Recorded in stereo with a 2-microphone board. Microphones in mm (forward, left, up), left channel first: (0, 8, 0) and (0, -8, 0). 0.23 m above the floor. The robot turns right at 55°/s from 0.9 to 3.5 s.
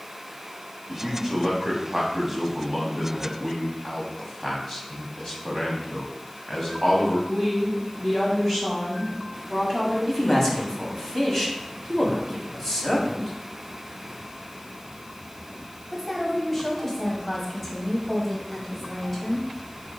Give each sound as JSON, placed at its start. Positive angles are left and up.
{"t": 0.9, "sound": "a man speaking", "azimuth_deg": -85, "distance_m": 1.2}
{"t": 7.3, "sound": "a woman speaking", "side_deg": 15, "distance_m": 1.7}
{"t": 10.1, "sound": "a man speaking", "side_deg": 25, "distance_m": 1.1}
{"t": 15.9, "sound": "a woman speaking", "side_deg": 10, "distance_m": 1.0}